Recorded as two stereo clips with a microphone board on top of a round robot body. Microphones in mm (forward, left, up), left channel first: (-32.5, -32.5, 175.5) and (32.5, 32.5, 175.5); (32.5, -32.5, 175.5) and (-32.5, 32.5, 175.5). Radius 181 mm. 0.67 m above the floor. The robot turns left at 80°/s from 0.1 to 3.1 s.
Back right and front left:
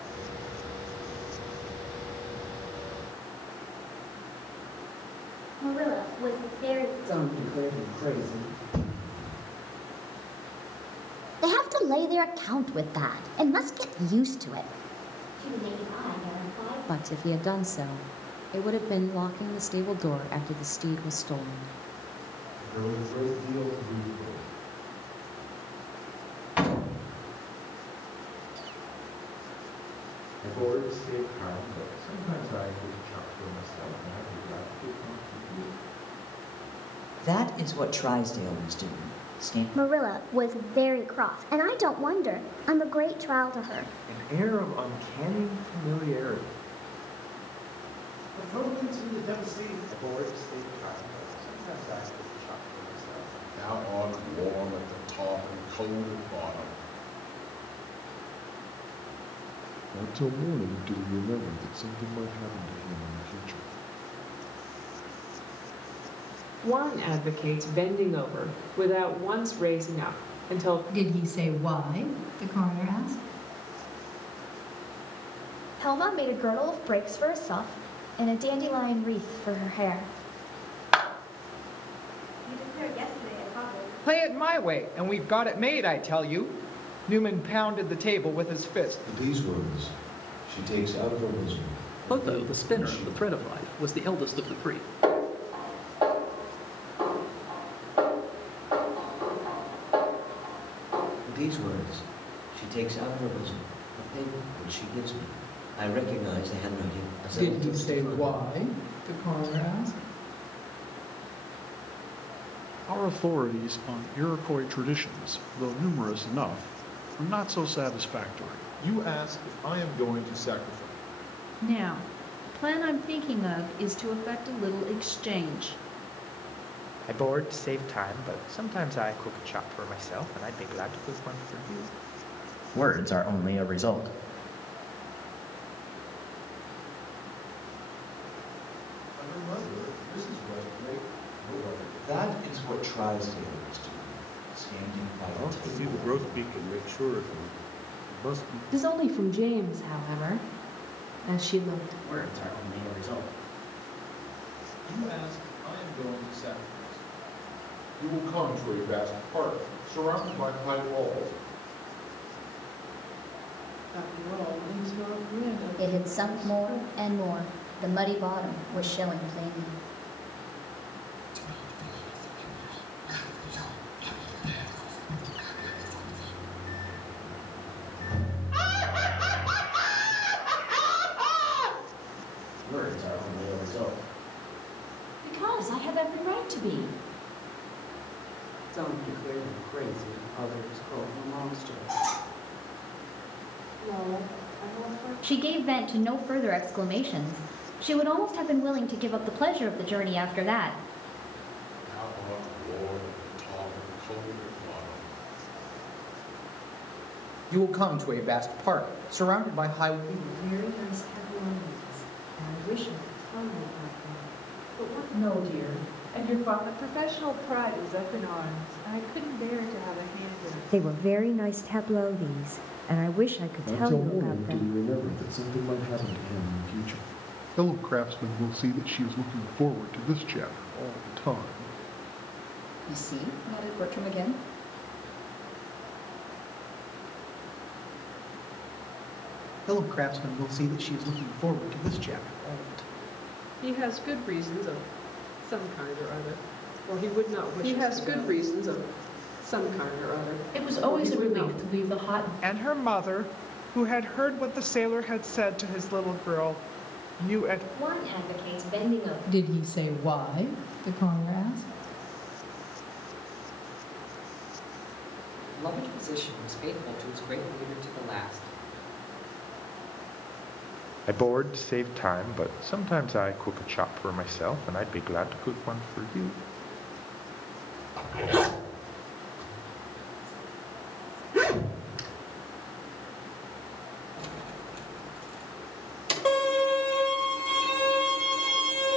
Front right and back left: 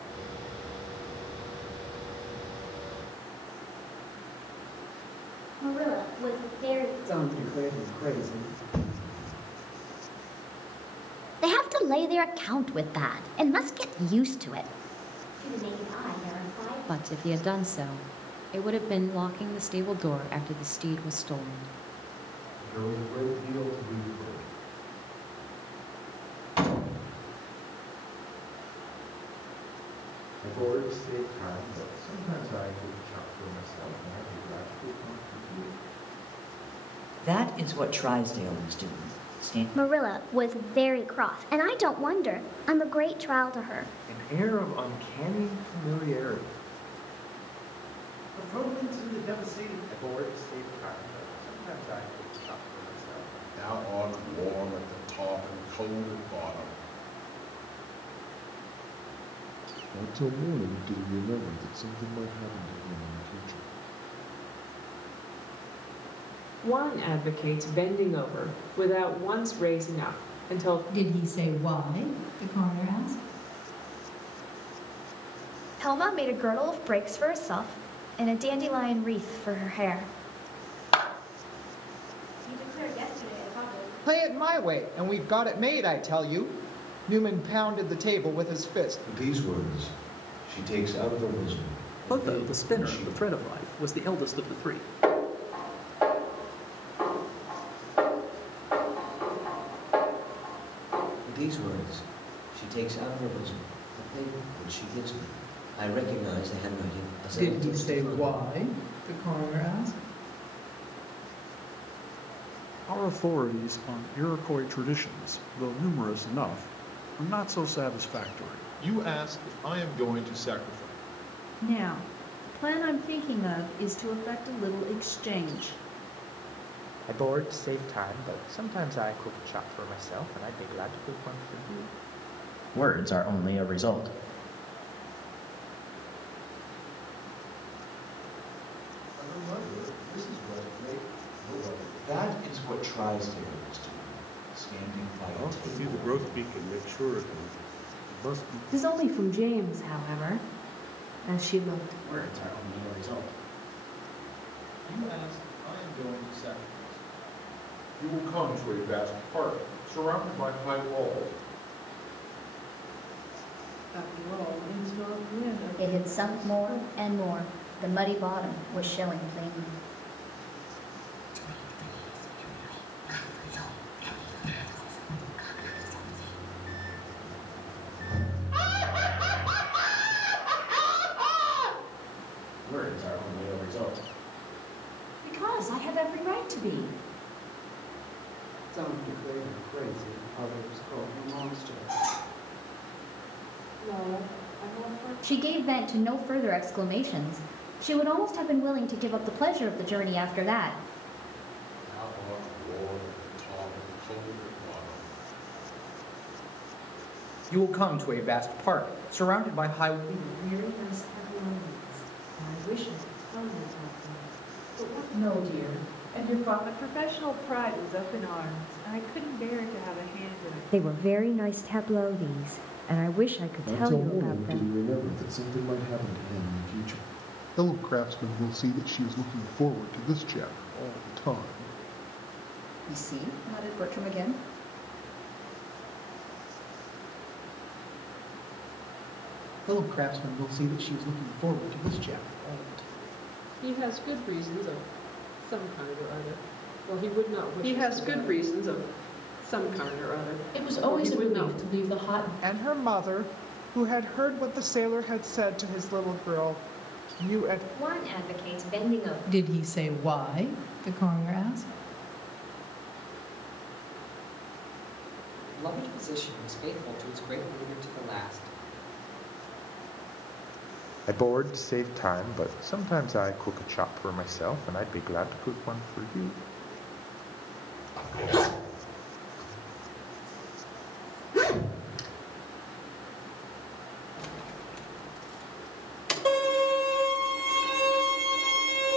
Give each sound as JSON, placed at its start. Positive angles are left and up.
{"t": 5.6, "sound": "a woman speaking", "azimuth_deg": 125, "distance_m": 4.0}
{"t": 7.0, "sound": "a woman speaking", "azimuth_deg": 60, "distance_m": 2.0}
{"t": 8.7, "sound": "an explosion", "azimuth_deg": 40, "distance_m": 2.5}
{"t": 11.4, "sound": "a woman speaking", "azimuth_deg": 60, "distance_m": 0.6}
{"t": 15.4, "sound": "a woman speaking", "azimuth_deg": 55, "distance_m": 2.5}
{"t": 16.9, "sound": "a woman speaking", "azimuth_deg": -150, "distance_m": 0.7}
{"t": 22.6, "sound": "a man speaking", "azimuth_deg": 65, "distance_m": 4.5}
{"t": 26.6, "sound": "a door slam", "azimuth_deg": 120, "distance_m": 1.6}
{"t": 30.4, "sound": "a man speaking", "azimuth_deg": 165, "distance_m": 3.5}
{"t": 37.2, "sound": "a man speaking", "azimuth_deg": -160, "distance_m": 1.1}
{"t": 39.8, "sound": "a woman speaking", "azimuth_deg": 50, "distance_m": 0.6}
{"t": 44.1, "sound": "a man speaking", "azimuth_deg": 10, "distance_m": 0.9}
{"t": 48.4, "sound": "a man speaking", "azimuth_deg": 75, "distance_m": 2.5}
{"t": 49.9, "sound": "a man speaking", "azimuth_deg": 75, "distance_m": 2.5}
{"t": 53.6, "sound": "a man speaking", "azimuth_deg": 90, "distance_m": 1.5}
{"t": 59.9, "sound": "a man speaking", "azimuth_deg": 125, "distance_m": 0.6}
{"t": 66.6, "sound": "a woman speaking", "azimuth_deg": 5, "distance_m": 1.5}
{"t": 70.9, "sound": "a woman speaking", "azimuth_deg": -35, "distance_m": 1.7}
{"t": 75.8, "sound": "a woman speaking", "azimuth_deg": -140, "distance_m": 0.9}
{"t": 80.9, "sound": "a clap", "azimuth_deg": -30, "distance_m": 1.6}
{"t": 82.5, "sound": "a woman speaking", "azimuth_deg": 115, "distance_m": 4.0}
{"t": 84.1, "sound": "a woman speaking", "azimuth_deg": 155, "distance_m": 0.7}
{"t": 89.1, "sound": "a man speaking", "azimuth_deg": 55, "distance_m": 3.5}
{"t": 92.1, "sound": "a man speaking", "azimuth_deg": -75, "distance_m": 0.7}
{"t": 95.0, "sound": "a snare drum", "azimuth_deg": 65, "distance_m": 3.0}
{"t": 101.3, "sound": "a man speaking", "azimuth_deg": 115, "distance_m": 2.0}
{"t": 107.3, "sound": "a woman speaking", "azimuth_deg": -175, "distance_m": 2.0}
{"t": 112.9, "sound": "a man speaking", "azimuth_deg": -20, "distance_m": 0.5}
{"t": 118.8, "sound": "a man speaking", "azimuth_deg": -135, "distance_m": 0.9}
{"t": 121.6, "sound": "a woman speaking", "azimuth_deg": -20, "distance_m": 0.7}
{"t": 127.1, "sound": "a man speaking", "azimuth_deg": 145, "distance_m": 0.6}
{"t": 132.8, "sound": "a man speaking", "azimuth_deg": -80, "distance_m": 0.8}
{"t": 139.2, "sound": "a man speaking", "azimuth_deg": 165, "distance_m": 2.5}
{"t": 142.0, "sound": "a man speaking", "azimuth_deg": 100, "distance_m": 3.0}
{"t": 145.3, "sound": "a man speaking", "azimuth_deg": 90, "distance_m": 0.8}
{"t": 148.7, "sound": "a woman speaking", "azimuth_deg": 85, "distance_m": 1.0}
{"t": 152.0, "sound": "a man speaking", "azimuth_deg": 155, "distance_m": 1.7}
{"t": 154.8, "sound": "a man speaking", "azimuth_deg": 135, "distance_m": 3.5}
{"t": 158.0, "sound": "a man speaking", "azimuth_deg": 75, "distance_m": 2.0}
{"t": 163.9, "sound": "a woman speaking", "azimuth_deg": 85, "distance_m": 3.0}
{"t": 165.8, "sound": "a woman speaking", "azimuth_deg": 80, "distance_m": 1.3}
{"t": 171.3, "sound": "whispering", "azimuth_deg": 25, "distance_m": 1.5}
{"t": 175.6, "sound": "a microwave", "azimuth_deg": 155, "distance_m": 3.0}
{"t": 178.5, "sound": "laughter", "azimuth_deg": 140, "distance_m": 3.0}
{"t": 182.7, "sound": "a man speaking", "azimuth_deg": 60, "distance_m": 2.5}
{"t": 185.2, "sound": "a woman speaking", "azimuth_deg": 80, "distance_m": 1.4}
{"t": 188.7, "sound": "a woman speaking", "azimuth_deg": 145, "distance_m": 2.0}
{"t": 191.9, "sound": "a squeak", "azimuth_deg": 140, "distance_m": 0.7}
{"t": 193.8, "sound": "a woman speaking", "azimuth_deg": 90, "distance_m": 2.5}
{"t": 195.2, "sound": "a woman speaking", "azimuth_deg": 110, "distance_m": 0.9}
{"t": 201.9, "sound": "a man speaking", "azimuth_deg": 130, "distance_m": 2.5}
{"t": 207.5, "sound": "a man speaking", "azimuth_deg": 15, "distance_m": 0.9}
{"t": 210.1, "sound": "a woman speaking", "azimuth_deg": 155, "distance_m": 3.0}
{"t": 215.1, "sound": "a woman speaking", "azimuth_deg": 150, "distance_m": 4.5}
{"t": 216.7, "sound": "a woman speaking", "azimuth_deg": 15, "distance_m": 1.3}
{"t": 220.7, "sound": "a woman speaking", "azimuth_deg": 85, "distance_m": 0.5}
{"t": 223.7, "sound": "a man speaking", "azimuth_deg": 165, "distance_m": 0.8}
{"t": 227.6, "sound": "a man speaking", "azimuth_deg": -25, "distance_m": 0.5}
{"t": 232.9, "sound": "a woman speaking", "azimuth_deg": -170, "distance_m": 1.6}
{"t": 239.7, "sound": "a man speaking", "azimuth_deg": 140, "distance_m": 1.0}
{"t": 241.8, "sound": "an explosion", "azimuth_deg": -170, "distance_m": 1.0}
{"t": 243.6, "sound": "a woman speaking", "azimuth_deg": 125, "distance_m": 1.1}
{"t": 247.6, "sound": "a woman speaking", "azimuth_deg": 25, "distance_m": 1.4}
{"t": 250.5, "sound": "a woman speaking", "azimuth_deg": -25, "distance_m": 1.8}
{"t": 252.4, "sound": "a woman speaking", "azimuth_deg": 150, "distance_m": 0.5}
{"t": 257.8, "sound": "a woman speaking", "azimuth_deg": 45, "distance_m": 2.5}
{"t": 259.3, "sound": "a woman speaking", "azimuth_deg": -135, "distance_m": 0.9}
{"t": 265.5, "sound": "a man speaking", "azimuth_deg": 120, "distance_m": 2.0}
{"t": 271.1, "sound": "a man speaking", "azimuth_deg": -65, "distance_m": 0.5}
{"t": 278.0, "sound": "a zipper", "azimuth_deg": -15, "distance_m": 1.4}
{"t": 284.2, "sound": "keys jangling", "azimuth_deg": 40, "distance_m": 1.0}
{"t": 286.2, "sound": "a violin", "azimuth_deg": 130, "distance_m": 3.5}